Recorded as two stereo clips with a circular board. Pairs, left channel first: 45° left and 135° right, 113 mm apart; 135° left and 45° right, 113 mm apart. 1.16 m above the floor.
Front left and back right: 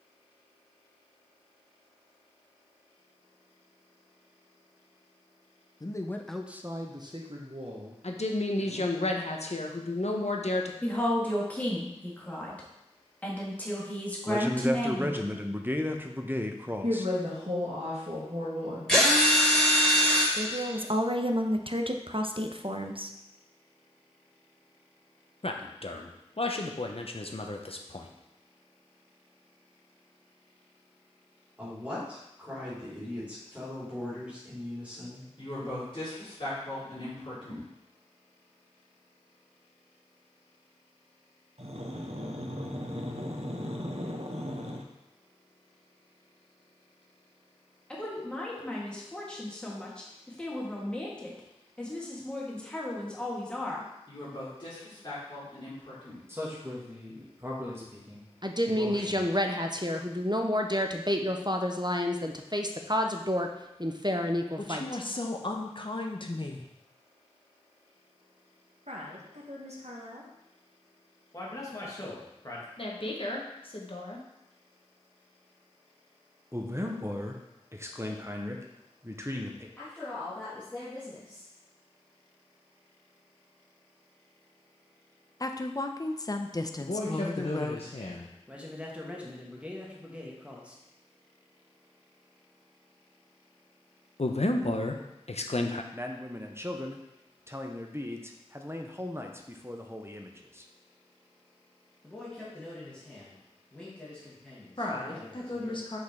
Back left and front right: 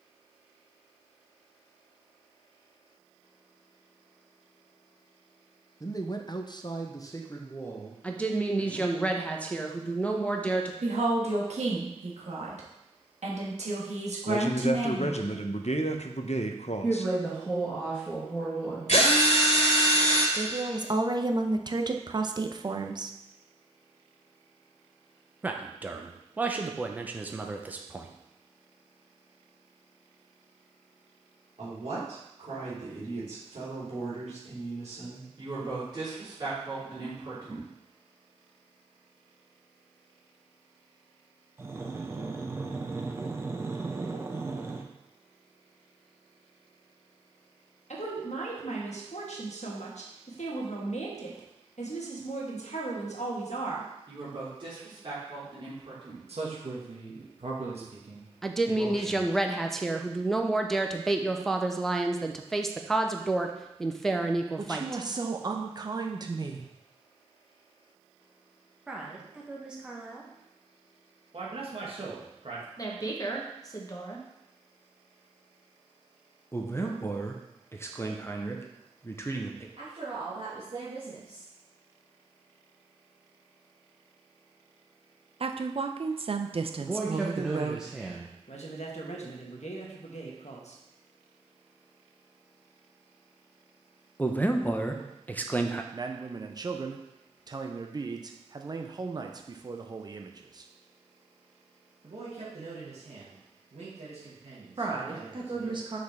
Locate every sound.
5.8 s a man speaking: 85° left, 0.6 m; by 9.0 s 150° right, 1.8 m
8.0 s a woman speaking: 55° left, 0.8 m
10.8 s a woman speaking: 30° right, 1.3 m
14.3 s a man speaking: 155° left, 0.6 m
16.8 s a woman speaking: 150° right, 1.6 m
18.9 s a drill: 130° left, 2 m
20.3 s a woman speaking: 95° right, 0.5 m
25.4 s a man speaking: 30° left, 0.7 m
31.6 s a woman speaking: 55° right, 3 m
35.4 s a woman speaking: 5° left, 3.5 m
41.6 s breathing: 115° right, 0.6 m
47.9 s a woman speaking: 125° left, 1.5 m
54.1 s a woman speaking: straight ahead, 3.5 m
56.3 s a man speaking: 65° right, 1.7 m
58.4 s a woman speaking: 140° right, 0.6 m
64.6 s a woman speaking: 5° left, 0.8 m
68.9 s a woman speaking: 125° right, 1.1 m
71.3 s a man speaking: 15° right, 1.8 m
72.8 s a woman speaking: 80° left, 1.1 m
76.5 s a man speaking: straight behind, 0.7 m
79.8 s a woman speaking: 25° right, 1.9 m
85.4 s a woman speaking: 10° right, 0.5 m
86.8 s a man speaking: 40° left, 0.7 m
88.5 s a man speaking: 145° left, 1.3 m
94.2 s a man speaking: 60° left, 0.6 m
95.9 s a man speaking: 75° right, 0.6 m
102.0 s a man speaking: 35° right, 1.7 m
104.8 s a woman speaking: straight ahead, 1.3 m